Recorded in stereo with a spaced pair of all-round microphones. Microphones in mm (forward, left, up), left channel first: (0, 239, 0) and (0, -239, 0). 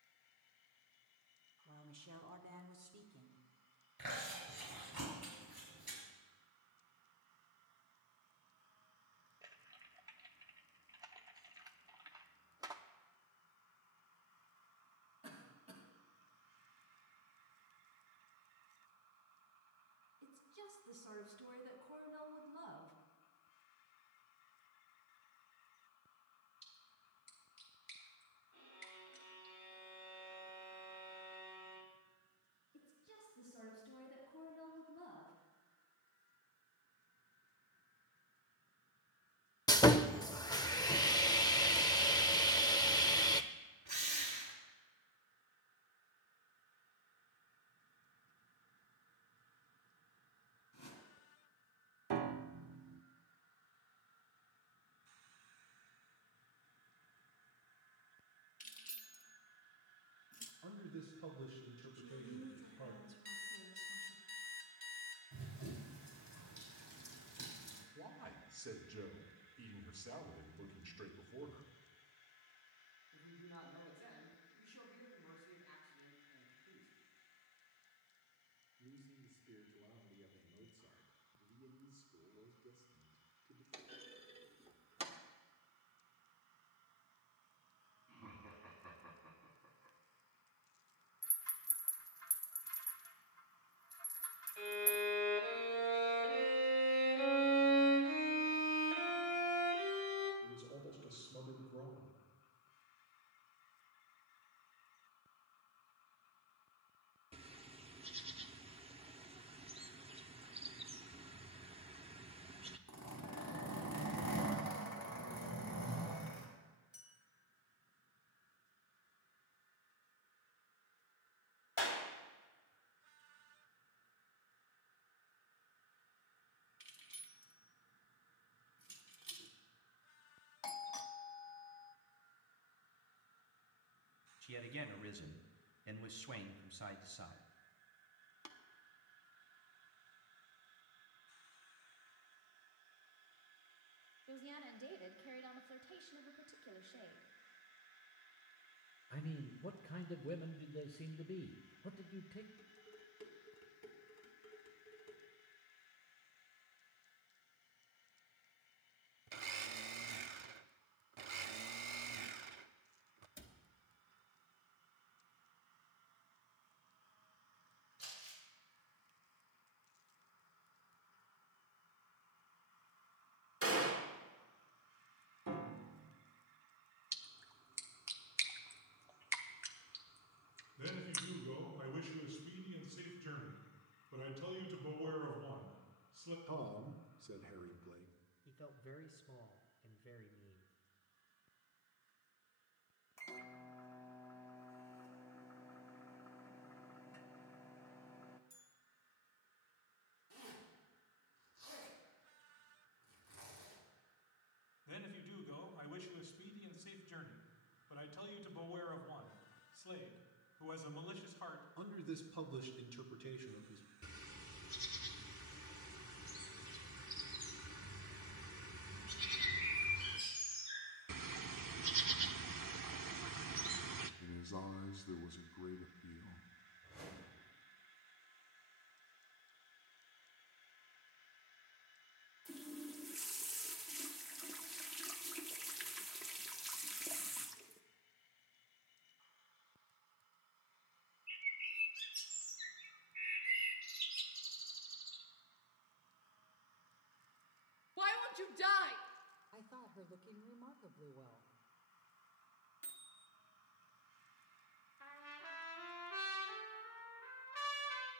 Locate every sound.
1.6 s a woman speaking: 25° right (ahead or behind), 1.7 m; by 3.5 s 60° right (ahead or behind), 2.5 m
4.0 s chewing: 50° right (ahead or behind), 5 m
9.4 s typing on a keyboard: 10° right (ahead or behind), 0.6 m
15.2 s a cough: 10° right (ahead or behind), 2.5 m
20.2 s a woman speaking: 80° right, 3 m
26.6 s a splash: 25° left (ahead or behind), 3 m
28.5 s a violin: 50° right (ahead or behind), 3 m
32.7 s a woman speaking: 25° left (ahead or behind), 4 m
39.7 s sawing: 10° left (ahead or behind), 0.5 m
43.9 s a drill: 50° right (ahead or behind), 2.5 m
50.7 s a whoosh: 60° left (ahead or behind), 3 m
52.1 s a piano: 60° right (ahead or behind), 0.6 m
58.6 s keys jangling: 15° left (ahead or behind), 1.0 m
60.6 s a man speaking: 70° right (ahead or behind), 1.6 m
61.9 s a woman speaking: 50° right (ahead or behind), 3.5 m
63.2 s an alarm clock: 20° right (ahead or behind), 1.3 m
65.3 s running footsteps: 60° right (ahead or behind), 4 m; by 67.8 s 50° right (ahead or behind), 3 m
68.0 s a man speaking: 30° right (ahead or behind), 2.0 m
73.1 s a man speaking: 55° right (ahead or behind), 6 m
78.8 s a man speaking: 50° right (ahead or behind), 4.5 m
83.7 s a clunk: 15° right (ahead or behind), 1.0 m
88.1 s laughter: 45° right (ahead or behind), 3 m
91.2 s a rattle: 10° left (ahead or behind), 1.3 m
94.6 s a violin: 65° right (ahead or behind), 3.5 m
100.4 s a man speaking: 25° left (ahead or behind), 5 m
107.3 s a bird: 15° right (ahead or behind), 0.5 m
112.9 s a zipper: 35° left (ahead or behind), 3.5 m
116.9 s a bell: centre (ahead or behind), 2 m
121.8 s a clap: 45° left (ahead or behind), 3 m
126.8 s keys jangling: 45° right (ahead or behind), 1.2 m
130.6 s a doorbell: 60° left (ahead or behind), 0.7 m
134.4 s a man speaking: 45° right (ahead or behind), 1.3 m
138.4 s tapping: 35° left (ahead or behind), 0.8 m
144.3 s a woman speaking: 75° right (ahead or behind), 1.1 m
149.1 s a man speaking: 20° left (ahead or behind), 0.8 m
152.6 s dishes clattering: 50° right (ahead or behind), 2.5 m
159.3 s a blender: 75° right (ahead or behind), 0.6 m
163.4 s a cupboard door: 25° left (ahead or behind), 1.0 m
168.0 s crumpling: 75° right (ahead or behind), 5 m
173.6 s a gunshot: 30° right (ahead or behind), 1.1 m
175.5 s a piano: 40° right (ahead or behind), 1.1 m
177.1 s a splash: 5° right (ahead or behind), 0.8 m
180.8 s a man speaking: 40° right (ahead or behind), 5 m
186.5 s a man speaking: 40° right (ahead or behind), 1.4 m
188.4 s a man speaking: 20° left (ahead or behind), 1.1 m
193.2 s a microwave: 5° left (ahead or behind), 0.7 m
198.5 s a bell: 45° right (ahead or behind), 2.5 m
200.3 s a zipper: 55° right (ahead or behind), 4 m
204.9 s a man speaking: 50° left (ahead or behind), 1.8 m
211.8 s a man speaking: 55° right (ahead or behind), 1.6 m
214.0 s a bird: 30° left (ahead or behind), 1.7 m
219.2 s a bird: 10° right (ahead or behind), 7 m
221.1 s a bird: 45° right (ahead or behind), 0.6 m
224.2 s a man speaking: 45° left (ahead or behind), 0.7 m
226.8 s a whoosh: 35° right (ahead or behind), 3 m
232.4 s a running tap: centre (ahead or behind), 0.8 m
241.3 s a bird: 35° right (ahead or behind), 1.2 m
248.0 s a shout: 25° left (ahead or behind), 0.7 m
249.5 s a woman speaking: 10° right (ahead or behind), 0.9 m
252.8 s a microwave: 5° left (ahead or behind), 0.7 m
255.0 s a trumpet: 40° right (ahead or behind), 3.5 m